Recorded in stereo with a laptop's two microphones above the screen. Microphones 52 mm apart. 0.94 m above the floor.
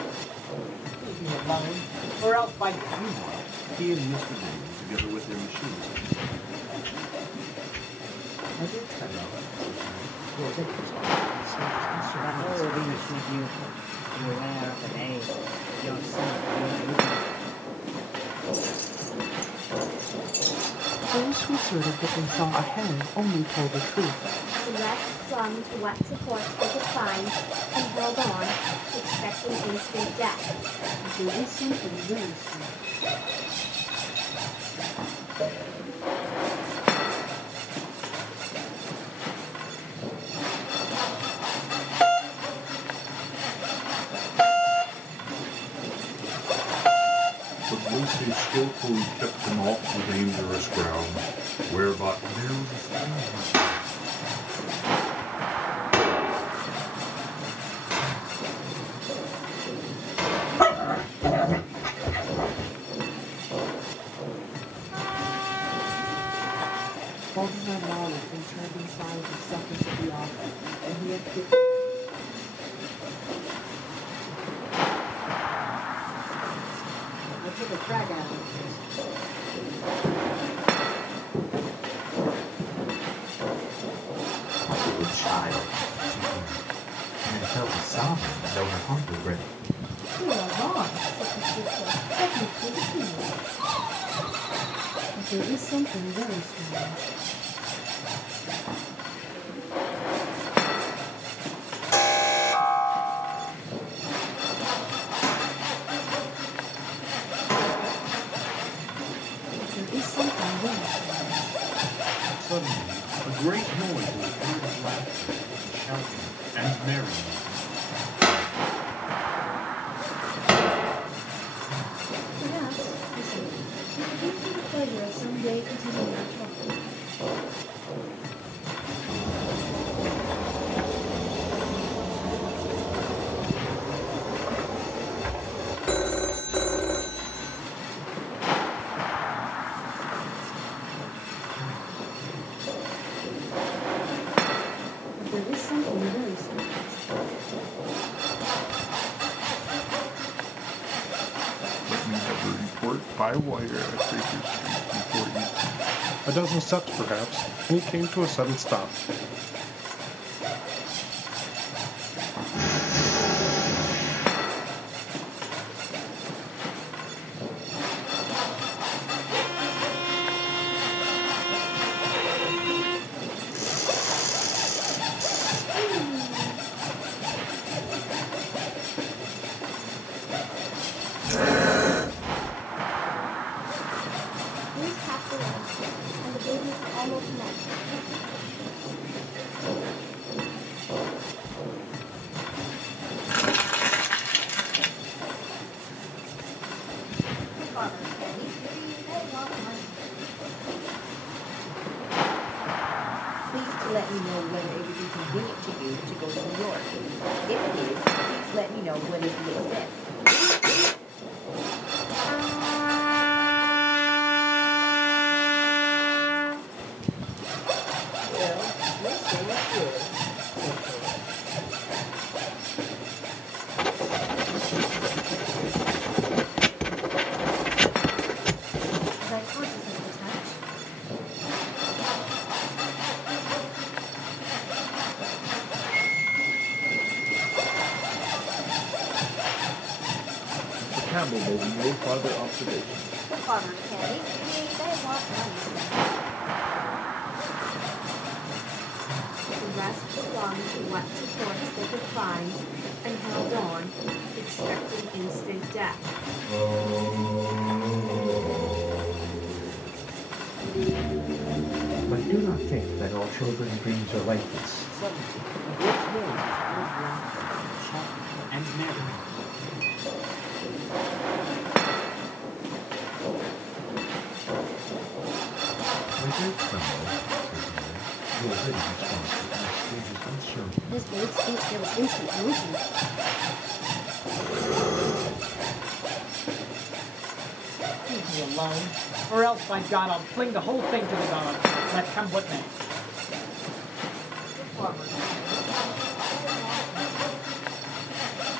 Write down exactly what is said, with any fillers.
Or else by... Meanwhile, he and Mister Daniel, together with their machines... I did cut it off. Yeah, take this off. Oh, we should you be aware of an A. Yourself, those who sort of what they saw ahead only told the truth. The rest clung to what support they could find and held on, expecting instant death. There is something very strange. Lucy skillfully kept them off the dangerous ground, whereby Balthazar nodded and turned in sign of acceptance of the offer, and he had picked I took a crack at it, I guess. My little child, she cried, and fell to sobbing as though her heart would break. You are wrong, said Petruchio. Let me prove it to you. But there is something very strange. There is something very strange. Suddenly, a great noise was heard of laughter, and shouting, and merrymaking. Perhaps, he said, you will give me the pleasure of some day continuing our talk. But there is something very strange. Let me have a report by wire at Baker Street before evening. A dozen steps, perhaps, and he came to a sudden stop. Years passed away, and the babies were almost men. The farmer's candy really made lots of money. Please to let me know whether it would be convenient to you to go to New York. If it is, please let me know what is the expense. Well, monsieur, monsieur, said Philip. Was I conscious of the touch? Mister Campbell made no further observation. The farmer's candy really made lots of money. The rest clung to what supports they could find and held on, expecting instant death. But do not think that all children's dreams are like this. Suddenly, a great noise was heard of laughter and shouting and merrymaking. My dear Twemlow, said Mary, who already responds to Anastasia's uncertain... In his bold speech there was instant emotion. Leave me alone, or else, by God, I'll fling the whole thing to the dogs, let come what may. The farmer's candy really made lots of money.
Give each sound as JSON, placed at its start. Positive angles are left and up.
{"t": 1.0, "sound": "a man speaking", "side_deg": 65, "distance_m": 3.0}
{"t": 2.9, "sound": "a man speaking", "side_deg": -45, "distance_m": 1.4}
{"t": 5.0, "sound": "a whoosh", "side_deg": 50, "distance_m": 1.7}
{"t": 8.6, "sound": "a man speaking", "side_deg": 65, "distance_m": 3.0}
{"t": 12.2, "sound": "a man speaking", "side_deg": 65, "distance_m": 0.6}
{"t": 18.5, "sound": "keys jangling", "side_deg": 40, "distance_m": 0.7}
{"t": 21.1, "sound": "a woman speaking", "side_deg": 30, "distance_m": 0.7}
{"t": 24.6, "sound": "a woman speaking", "side_deg": 65, "distance_m": 2.5}
{"t": 31.0, "sound": "a woman speaking", "side_deg": 70, "distance_m": 2.5}
{"t": 32.8, "sound": "a rattle", "side_deg": 75, "distance_m": 1.6}
{"t": 35.4, "sound": "a pop", "side_deg": -35, "distance_m": 0.9}
{"t": 42.0, "sound": "a doorbell", "side_deg": 20, "distance_m": 0.6}
{"t": 47.7, "sound": "a man speaking", "side_deg": 70, "distance_m": 2.5}
{"t": 52.2, "sound": "a man speaking", "side_deg": -60, "distance_m": 2.0}
{"t": 53.5, "sound": "a gunshot", "side_deg": -40, "distance_m": 0.7}
{"t": 57.9, "sound": "a gunshot", "side_deg": -30, "distance_m": 0.9}
{"t": 60.6, "sound": "a dog barking", "side_deg": 65, "distance_m": 1.8}
{"t": 64.9, "sound": "a trumpet", "side_deg": -60, "distance_m": 1.2}
{"t": 67.3, "sound": "a woman speaking", "side_deg": 55, "distance_m": 3.0}
{"t": 71.5, "sound": "a piano", "side_deg": 60, "distance_m": 1.4}
{"t": 77.4, "sound": "a man speaking", "side_deg": 60, "distance_m": 1.9}
{"t": 80.0, "sound": "footsteps", "side_deg": -65, "distance_m": 2.0}
{"t": 82.2, "sound": "a thud", "side_deg": 65, "distance_m": 2.0}
{"t": 84.7, "sound": "a man speaking", "side_deg": 80, "distance_m": 3.5}
{"t": 90.2, "sound": "a woman speaking", "side_deg": 80, "distance_m": 2.0}
{"t": 93.6, "sound": "laughter", "side_deg": -5, "distance_m": 0.9}
{"t": 95.2, "sound": "a woman speaking", "side_deg": 50, "distance_m": 1.1}
{"t": 101.9, "sound": "an alarm", "side_deg": 80, "distance_m": 2.0}
{"t": 105.2, "sound": "a gunshot", "side_deg": 60, "distance_m": 0.6}
{"t": 109.6, "sound": "a woman speaking", "side_deg": -60, "distance_m": 1.0}
{"t": 112.4, "sound": "a man speaking", "side_deg": -75, "distance_m": 1.7}
{"t": 118.2, "sound": "a gunshot", "side_deg": -25, "distance_m": 1.1}
{"t": 122.4, "sound": "a woman speaking", "side_deg": 70, "distance_m": 2.0}
{"t": 129.1, "sound": "footsteps", "side_deg": 55, "distance_m": 1.6}
{"t": 135.9, "sound": "a phone ringing", "side_deg": 30, "distance_m": 0.6}
{"t": 145.2, "sound": "a woman speaking", "side_deg": 60, "distance_m": 3.0}
{"t": 151.9, "sound": "a man speaking", "side_deg": -10, "distance_m": 0.9}
{"t": 156.3, "sound": "a man speaking", "side_deg": 0, "distance_m": 0.6}
{"t": 162.5, "sound": "an explosion", "side_deg": 65, "distance_m": 1.3}
{"t": 169.3, "sound": "a violin", "side_deg": -60, "distance_m": 1.7}
{"t": 173.5, "sound": "crushing", "side_deg": 65, "distance_m": 1.4}
{"t": 175.7, "sound": "a child speaking", "side_deg": 75, "distance_m": 0.6}
{"t": 181.2, "sound": "breathing", "side_deg": -50, "distance_m": 0.9}
{"t": 184.8, "sound": "a woman speaking", "side_deg": -65, "distance_m": 1.6}
{"t": 191.4, "sound": "crumpling", "side_deg": 45, "distance_m": 0.7}
{"t": 197.6, "sound": "a woman speaking", "side_deg": 80, "distance_m": 3.5}
{"t": 203.5, "sound": "a woman speaking", "side_deg": -40, "distance_m": 1.1}
{"t": 210.3, "sound": "a drill", "side_deg": 50, "distance_m": 1.3}
{"t": 212.3, "sound": "a trumpet", "side_deg": 65, "distance_m": 1.4}
{"t": 218.3, "sound": "a woman speaking", "side_deg": 80, "distance_m": 3.5}
{"t": 223.8, "sound": "writing", "side_deg": 15, "distance_m": 0.5}
{"t": 229.2, "sound": "a woman speaking", "side_deg": 70, "distance_m": 2.0}
{"t": 235.9, "sound": "a flute", "side_deg": -25, "distance_m": 1.2}
{"t": 240.8, "sound": "a man speaking", "side_deg": -35, "distance_m": 0.5}
{"t": 243.3, "sound": "a woman speaking", "side_deg": -65, "distance_m": 1.5}
{"t": 249.6, "sound": "a woman speaking", "side_deg": -70, "distance_m": 1.9}
{"t": 256.5, "sound": "singing", "side_deg": 80, "distance_m": 2.5}
{"t": 262.1, "sound": "a man speaking", "side_deg": 75, "distance_m": 2.5}
{"t": 264.9, "sound": "a man speaking", "side_deg": 75, "distance_m": 2.5}
{"t": 269.8, "sound": "a clink", "side_deg": 80, "distance_m": 1.5}
{"t": 276.2, "sound": "a man speaking", "side_deg": 75, "distance_m": 2.5}
{"t": 280.8, "sound": "a woman speaking", "side_deg": 50, "distance_m": 1.2}
{"t": 284.3, "sound": "breathing", "side_deg": 75, "distance_m": 3.0}
{"t": 288.1, "sound": "a man speaking", "side_deg": -55, "distance_m": 1.1}
{"t": 294.6, "sound": "a woman speaking", "side_deg": 75, "distance_m": 2.5}